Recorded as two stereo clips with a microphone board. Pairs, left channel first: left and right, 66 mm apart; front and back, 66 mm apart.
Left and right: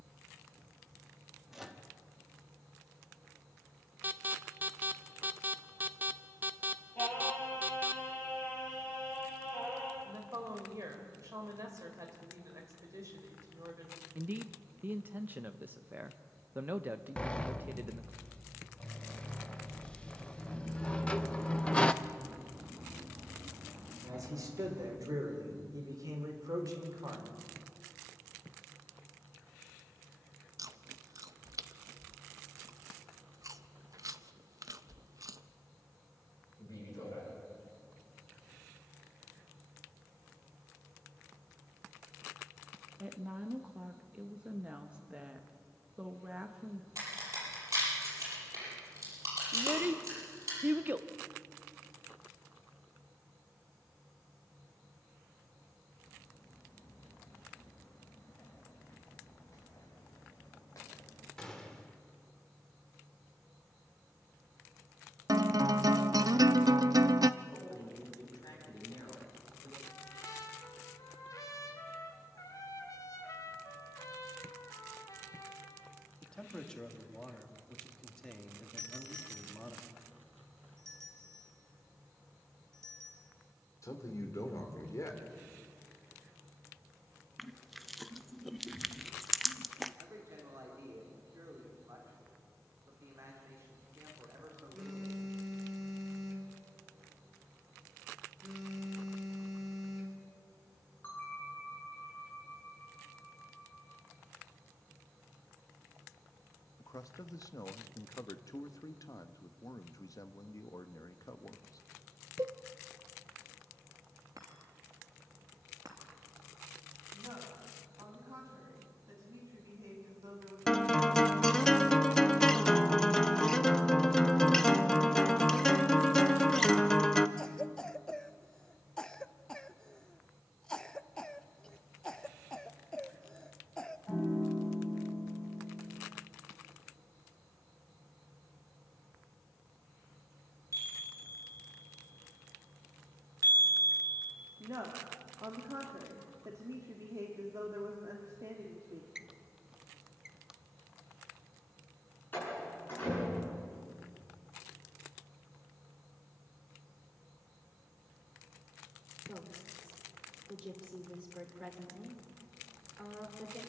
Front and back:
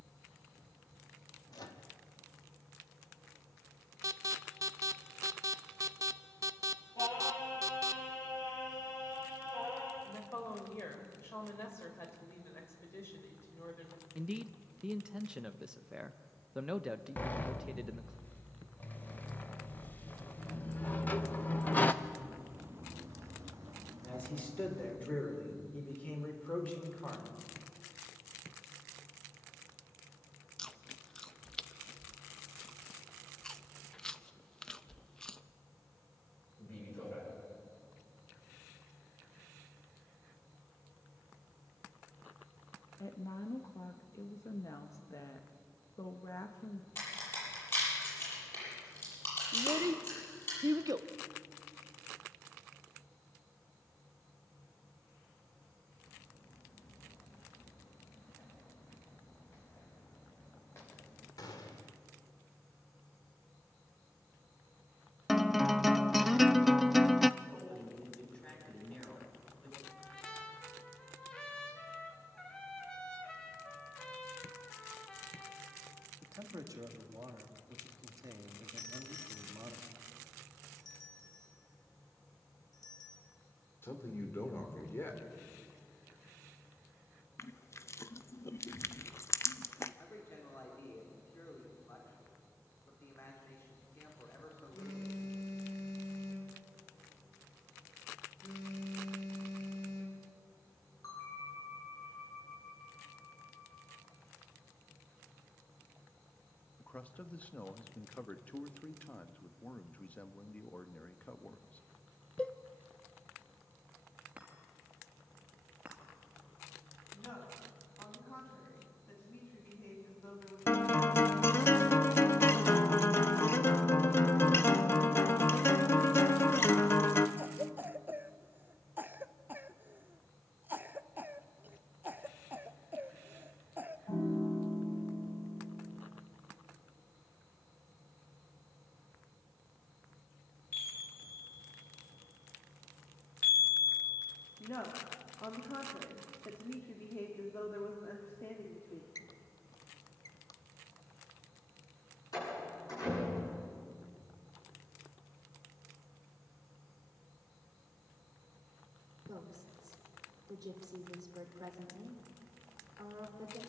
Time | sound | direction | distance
1.5 | a microwave | 5° right | 1.2 m
4.0 | an alarm | 150° right | 0.6 m
7.0 | singing | 20° left | 8.5 m
10.1 | a woman speaking | 50° right | 3.5 m
14.2 | a man speaking | 115° right | 0.6 m
17.2 | a sliding door | 30° left | 0.6 m
22.0 | footsteps | 145° right | 0.9 m
24.0 | a man speaking | 65° right | 3.5 m
30.6 | chewing | 80° right | 0.6 m
36.6 | a man speaking | 55° left | 9 m
43.0 | a woman speaking | 20° right | 1.2 m
47.0 | a crack | 50° right | 9 m
49.5 | a child speaking | 150° right | 0.9 m
56.0 | footsteps | 20° left | 3 m
61.4 | a gunshot | 10° left | 2 m
65.3 | a guitar | 95° right | 0.5 m
67.4 | a man speaking | 70° left | 8 m
69.8 | a trumpet | 75° left | 2 m
76.2 | a man speaking | 165° left | 2 m
78.8 | a doorbell | 10° left | 3.5 m
83.8 | a man speaking | 55° left | 2.5 m
87.4 | crushing | straight ahead | 0.6 m
90.0 | a man speaking | 50° right | 3 m
94.7 | a phone buzzing | straight ahead | 4 m
101.0 | a bell | 30° left | 5 m
106.8 | a man speaking | 65° left | 0.9 m
112.4 | a cowbell | 70° right | 1.1 m
114.4 | a chime | 105° right | 2.5 m
117.1 | a woman speaking | 55° right | 6 m
120.7 | a guitar | 10° left | 0.7 m
127.4 | a cough | 155° left | 0.6 m
134.1 | a piano | 15° left | 5 m
140.7 | a chime | 60° right | 4.5 m
144.6 | a woman speaking | 55° right | 1.7 m
149.2 | a squeak | 15° right | 0.6 m
152.3 | a door slam | 30° left | 9.5 m
159.3 | a woman speaking | straight behind | 3 m